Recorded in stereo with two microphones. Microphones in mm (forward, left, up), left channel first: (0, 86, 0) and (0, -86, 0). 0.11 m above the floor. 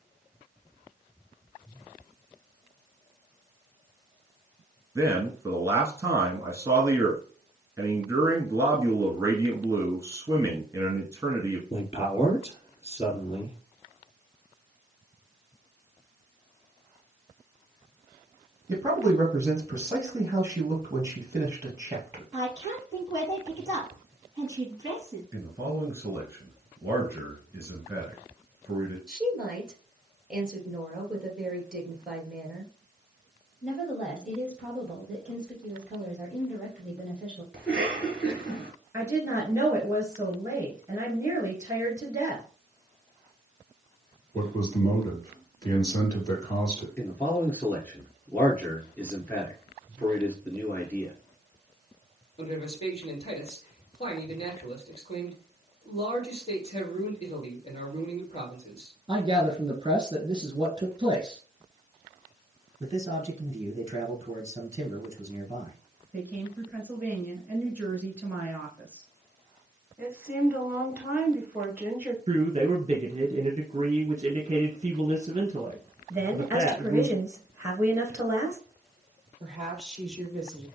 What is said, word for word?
Then, for the last time, I saw the earth, an enduring globule of radiant blue, swimming in an eternity of... Empowered? Suddenly. It probably represents precisely how she looked when she finished a chapter. I can't think where they pick it up. And she dresses. In the following selection, larger is emphatic. For it is... She might, answered Nora with a very dignified manner. Nevertheless, it is probable that conspicuous colors are indirectly beneficial. I did not know it was so late, and I'm nearly tired to death. What was the motive, the incentive that caused it? In the following selection, larger is emphatic, for it is the new idea. Under Vespasian and Titus, Pliny, the naturalist, exclaimed, "Large estates have ruined Italy and are ruining the provinces." I gather from the press that this is what took place. With this object in view, they traveled towards some timber which was nearby. They came through Pennsylvania and New Jersey to my office. It seemed a long time before Ginger... True, they were bigoted in a degree which indicated feebleness of intellect. Then, but as to provisions, we... have we enough to last? Perhaps she's your visitor.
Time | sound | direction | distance
5.0 | a man speaking | 15° right (ahead or behind) | 1.2 m
11.7 | a man speaking | 35° left (ahead or behind) | 1.8 m
18.7 | a man speaking | 15° right (ahead or behind) | 2 m
22.3 | a woman speaking | 20° right (ahead or behind) | 2.5 m
25.3 | a man speaking | 15° right (ahead or behind) | 1.2 m
29.1 | a woman speaking | 5° right (ahead or behind) | 1.9 m
33.6 | a woman speaking | 5° right (ahead or behind) | 2 m
37.5 | a cough | centre (ahead or behind) | 1.7 m
38.9 | a woman speaking | 20° right (ahead or behind) | 1.3 m
44.3 | a man speaking | 20° left (ahead or behind) | 2 m
47.0 | a man speaking | 10° left (ahead or behind) | 2.0 m
52.4 | a man speaking | 35° left (ahead or behind) | 1.6 m
59.1 | a man speaking | 25° right (ahead or behind) | 1.6 m
62.8 | a man speaking | 20° right (ahead or behind) | 1.9 m
66.1 | a woman speaking | 10° right (ahead or behind) | 1.4 m
70.0 | a woman speaking | 15° right (ahead or behind) | 1.3 m
72.3 | a man speaking | 25° right (ahead or behind) | 1.4 m
76.1 | a woman speaking | 15° right (ahead or behind) | 1.3 m
79.4 | a woman speaking | centre (ahead or behind) | 2 m